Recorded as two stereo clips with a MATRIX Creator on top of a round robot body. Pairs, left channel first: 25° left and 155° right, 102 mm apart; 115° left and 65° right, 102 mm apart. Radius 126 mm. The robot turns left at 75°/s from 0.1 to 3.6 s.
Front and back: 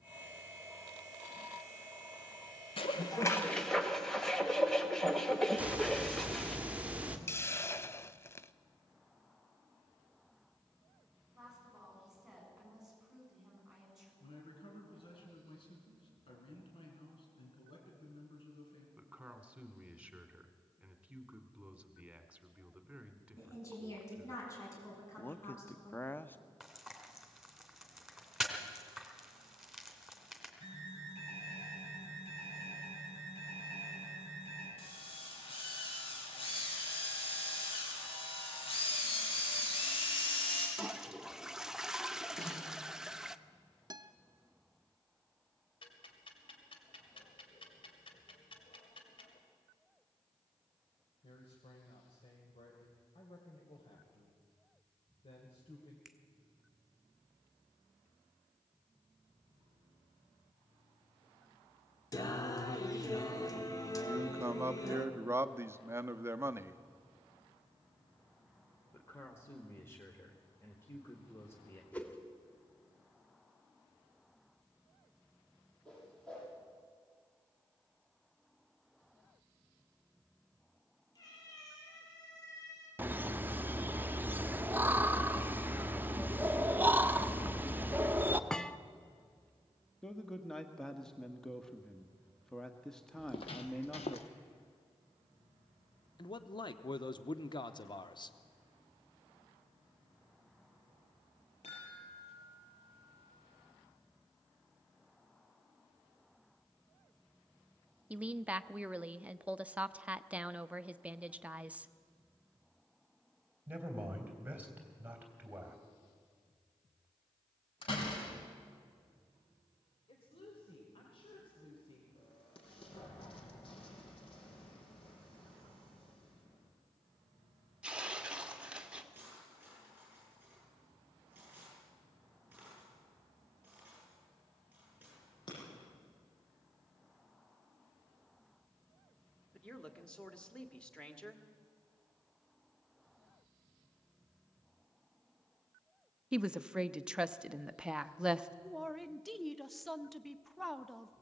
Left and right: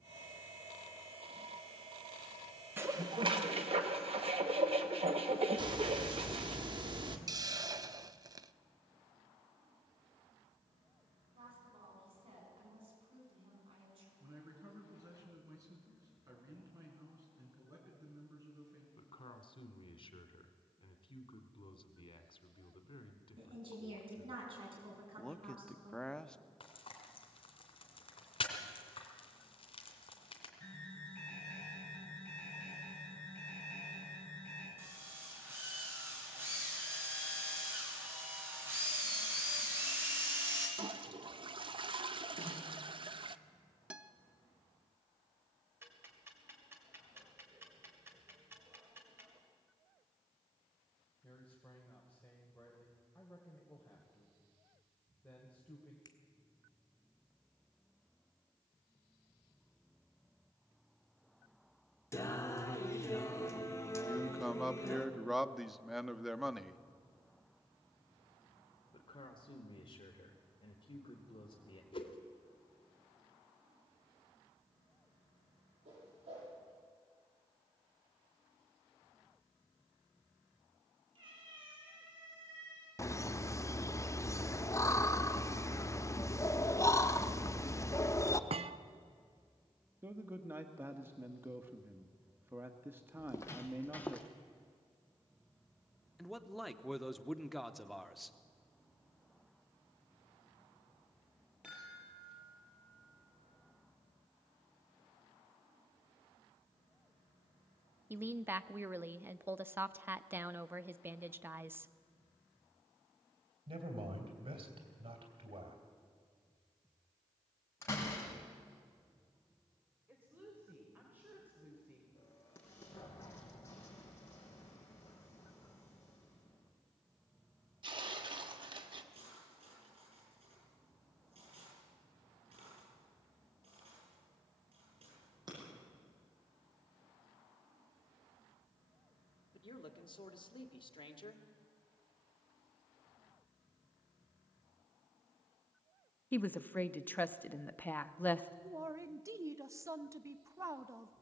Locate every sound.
2.8 s dishes clattering: straight ahead, 1.7 m; by 6.6 s 65° right, 1.7 m
5.6 s a hiss: 85° right, 1.6 m
7.3 s a hiss: 35° right, 0.7 m
11.3 s a woman speaking: 75° right, 7 m
14.2 s a man speaking: 10° right, 6 m
19.0 s a man speaking: 125° left, 2 m
23.4 s a woman speaking: 40° right, 7 m
25.2 s a man speaking: 40° left, 0.9 m
26.6 s frying: 115° left, 3 m
30.6 s an alarm: 30° left, 9 m
34.8 s a drill: straight ahead, 5.5 m
40.8 s a toilet flushing: 75° right, 0.8 m
42.4 s a snare drum: 60° right, 6 m
43.9 s a guitar: 140° right, 0.9 m
45.8 s ticking: 5° right, 2.5 m
51.2 s a man speaking: 35° left, 3 m
56.0 s a finger snap: 115° left, 1.5 m
62.1 s singing: 60° left, 1.9 m
64.1 s a man speaking: 155° right, 0.8 m
68.9 s a man speaking: 85° left, 2.0 m
71.9 s a whoosh: 95° left, 2.0 m
75.8 s a whoosh: 60° right, 9 m
81.2 s a cat meowing: 30° right, 8 m
83.0 s laughter: 145° left, 1.2 m
88.5 s a thud: 60° right, 0.6 m
90.0 s a man speaking: 55° right, 1.4 m
93.2 s footsteps: 60° left, 0.7 m; by 94.3 s 35° left, 1.1 m
96.2 s a man speaking: 20° left, 1.0 m
101.6 s a chime: 15° left, 7 m
108.1 s a woman speaking: 100° right, 0.8 m
113.7 s a man speaking: 85° right, 3 m
117.8 s a door slam: 50° left, 4 m
120.1 s a woman speaking: straight ahead, 3 m
122.2 s an explosion: 45° left, 4.5 m
127.8 s tearing paper: 80° right, 1.6 m
129.1 s cutlery clinking: 85° right, 7.5 m
135.5 s breaking glass: 20° right, 7.5 m
139.5 s a man speaking: 100° left, 1.8 m
146.3 s a woman speaking: 140° left, 0.8 m
148.6 s a man speaking: 65° right, 0.9 m